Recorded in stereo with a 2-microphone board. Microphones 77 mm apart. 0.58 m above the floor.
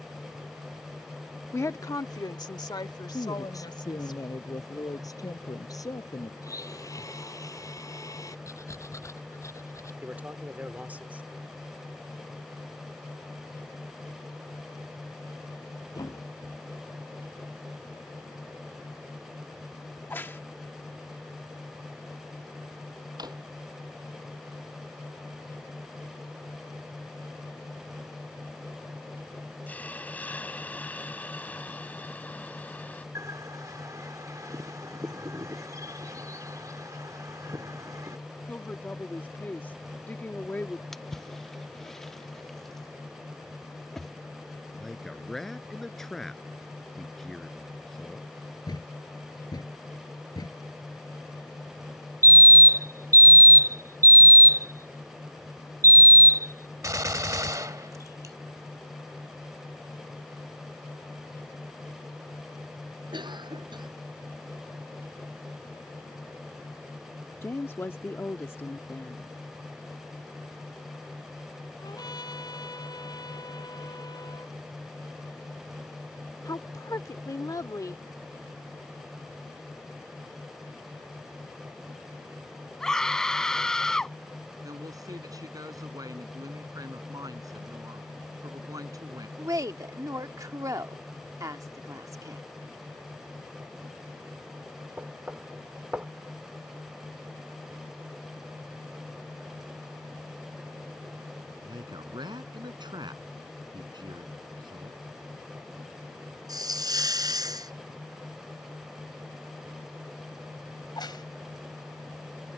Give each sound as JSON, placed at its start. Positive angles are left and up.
{"t": 1.5, "sound": "a woman speaking", "side_deg": 35}
{"t": 3.1, "sound": "a woman speaking", "side_deg": 55}
{"t": 6.4, "sound": "a blender", "side_deg": 50}
{"t": 8.5, "sound": "breathing", "side_deg": 40}
{"t": 10.0, "sound": "a man speaking", "side_deg": -20}
{"t": 15.9, "sound": "a thud", "side_deg": 55}
{"t": 20.0, "sound": "a crack", "side_deg": 30}
{"t": 23.2, "sound": "a drawer", "side_deg": -65}
{"t": 29.7, "sound": "a hiss", "side_deg": 20}
{"t": 33.1, "sound": "a bird", "side_deg": -50}
{"t": 38.5, "sound": "a woman speaking", "side_deg": 25}
{"t": 40.9, "sound": "a splash", "side_deg": 5}
{"t": 44.7, "sound": "a man speaking", "side_deg": 5}
{"t": 48.7, "sound": "a thud", "side_deg": 65}
{"t": 52.2, "sound": "a fire alarm", "side_deg": -45}
{"t": 56.8, "sound": "a gunshot", "side_deg": -45}
{"t": 63.1, "sound": "a cough", "side_deg": -85}
{"t": 67.4, "sound": "a woman speaking", "side_deg": 30}
{"t": 71.8, "sound": "a trumpet", "side_deg": 65}
{"t": 76.5, "sound": "a woman speaking", "side_deg": 50}
{"t": 82.8, "sound": "a scream", "side_deg": 10}
{"t": 84.6, "sound": "a woman speaking", "side_deg": -50}
{"t": 89.4, "sound": "a woman speaking", "side_deg": -45}
{"t": 95.0, "sound": "knocking", "side_deg": -20}
{"t": 101.6, "sound": "a man speaking", "side_deg": -75}
{"t": 106.5, "sound": "a hiss", "side_deg": -60}
{"t": 110.8, "sound": "a crack", "side_deg": 70}